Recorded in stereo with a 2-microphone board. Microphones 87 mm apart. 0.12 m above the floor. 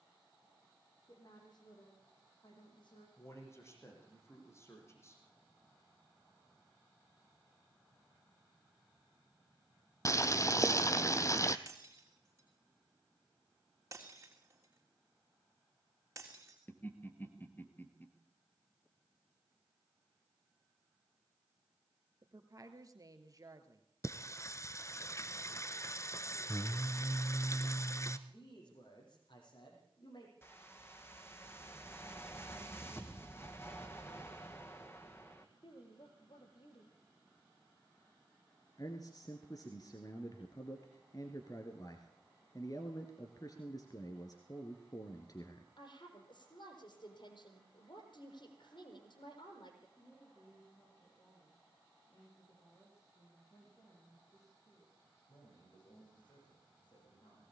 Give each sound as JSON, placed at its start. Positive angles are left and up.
{"t": 1.1, "sound": "a woman speaking", "side_deg": 50, "distance_m": 7.0}
{"t": 3.2, "sound": "a man speaking", "side_deg": 30, "distance_m": 5.5}
{"t": 10.1, "sound": "boiling", "side_deg": 35, "distance_m": 0.8}
{"t": 11.7, "sound": "breaking glass", "side_deg": -35, "distance_m": 3.0}
{"t": 16.7, "sound": "laughter", "side_deg": 20, "distance_m": 2.5}
{"t": 22.2, "sound": "a woman speaking", "side_deg": -40, "distance_m": 2.0}
{"t": 24.0, "sound": "singing", "side_deg": 35, "distance_m": 0.9}
{"t": 28.3, "sound": "a man speaking", "side_deg": 65, "distance_m": 5.0}
{"t": 30.4, "sound": "a whoosh", "side_deg": 30, "distance_m": 1.9}
{"t": 35.6, "sound": "a woman speaking", "side_deg": 65, "distance_m": 3.5}
{"t": 38.8, "sound": "a man speaking", "side_deg": 45, "distance_m": 1.6}
{"t": 45.8, "sound": "a woman speaking", "side_deg": 65, "distance_m": 4.5}
{"t": 50.0, "sound": "a woman speaking", "side_deg": 35, "distance_m": 6.5}
{"t": 55.3, "sound": "a man speaking", "side_deg": 55, "distance_m": 9.5}